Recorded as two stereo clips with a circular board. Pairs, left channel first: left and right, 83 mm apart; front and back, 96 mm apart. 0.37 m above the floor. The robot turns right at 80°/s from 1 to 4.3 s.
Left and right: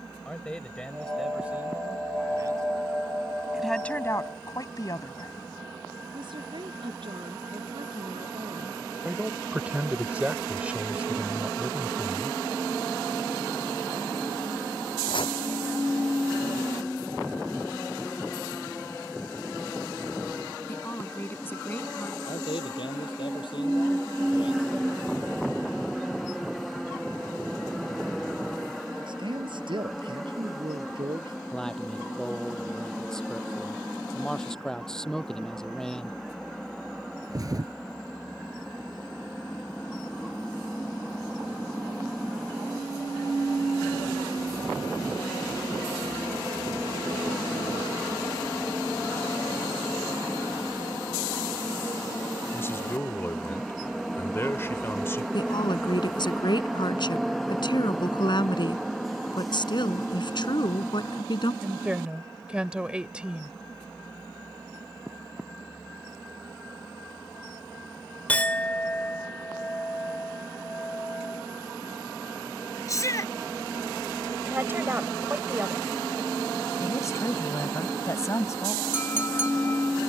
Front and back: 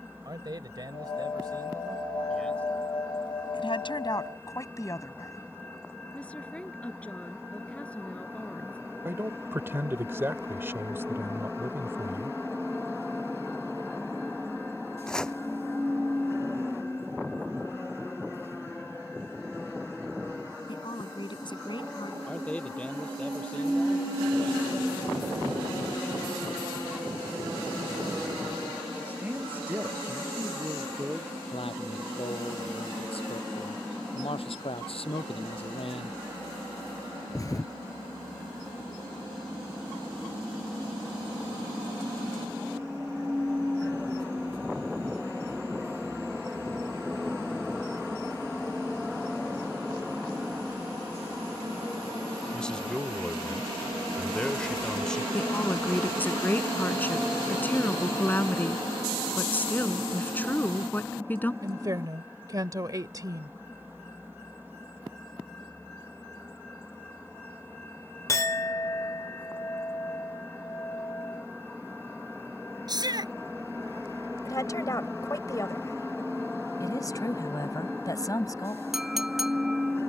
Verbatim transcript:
Aren't they the damnedest ever seen? Yes. It had turned out quite the other way. Mister Frank Upjohn was working in our barn. I don't pretend it exactly shows that I'm not living for you. They all agreed it was a great part. Aren't they the damnedest ever seen? Stand still. Good, black and gold, and skirtful. The marshal's crowd smoking him as he ran. Missus Gilroy went, and there she found she... We all agreed it was a great hardship, a terrible calamity. But still, if true, what could be done? Inferno, Canto eighteen. Shit! It had turned out quite the other. It is true, however, that sounds false.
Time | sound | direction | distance
0.2 | a man speaking | 165° left | ?
3.5 | a woman speaking | 10° right | ?
6.1 | a woman speaking | 75° right | ?
9.1 | a man speaking | 145° right | ?
15.1 | chopping | 85° left | ?
20.7 | a woman speaking | 25° left | ?
22.3 | a man speaking | 75° left | ?
29.1 | a man speaking | 105° right | ?
31.5 | a man speaking | 5° left | ?
37.3 | a thud | 50° right | ?
52.5 | a man speaking | 75° left | ?
55.3 | a woman speaking | 70° left | ?
61.6 | a woman speaking | 160° right | ?
68.3 | a clink | 30° left | ?
72.9 | a shout | 140° left | ?
74.5 | a woman speaking | 35° right | ?
76.8 | a woman speaking | 45° left | ?
78.9 | a clink | 100° left | ?